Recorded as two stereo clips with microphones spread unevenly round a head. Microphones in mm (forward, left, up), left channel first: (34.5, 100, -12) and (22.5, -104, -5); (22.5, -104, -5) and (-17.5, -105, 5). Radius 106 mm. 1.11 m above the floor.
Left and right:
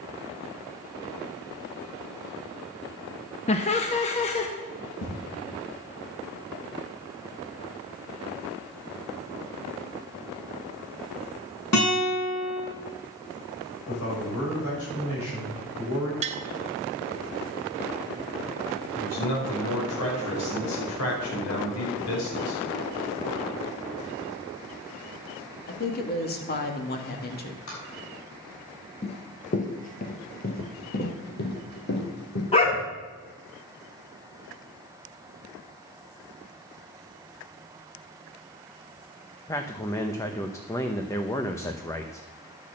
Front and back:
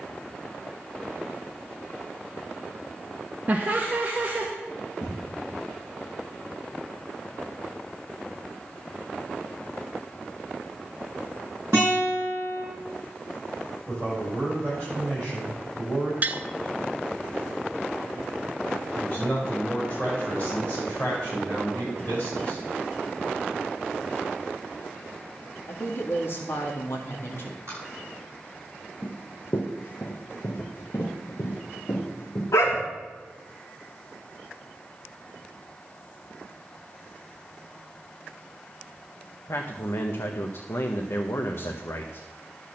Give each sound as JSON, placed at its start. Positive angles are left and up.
{"t": 3.5, "sound": "laughter", "azimuth_deg": 115, "distance_m": 0.8}
{"t": 5.0, "sound": "an explosion", "azimuth_deg": 85, "distance_m": 5.5}
{"t": 11.7, "sound": "a guitar", "azimuth_deg": 110, "distance_m": 6.5}
{"t": 13.9, "sound": "a man speaking", "azimuth_deg": 115, "distance_m": 6.5}
{"t": 16.2, "sound": "tapping", "azimuth_deg": -150, "distance_m": 0.9}
{"t": 18.9, "sound": "a man speaking", "azimuth_deg": 85, "distance_m": 4.0}
{"t": 25.7, "sound": "a woman speaking", "azimuth_deg": 45, "distance_m": 2.0}
{"t": 27.7, "sound": "tapping", "azimuth_deg": 125, "distance_m": 6.0}
{"t": 29.0, "sound": "running footsteps", "azimuth_deg": 40, "distance_m": 1.3}
{"t": 32.5, "sound": "a dog barking", "azimuth_deg": 25, "distance_m": 2.5}
{"t": 39.5, "sound": "a man speaking", "azimuth_deg": 10, "distance_m": 0.8}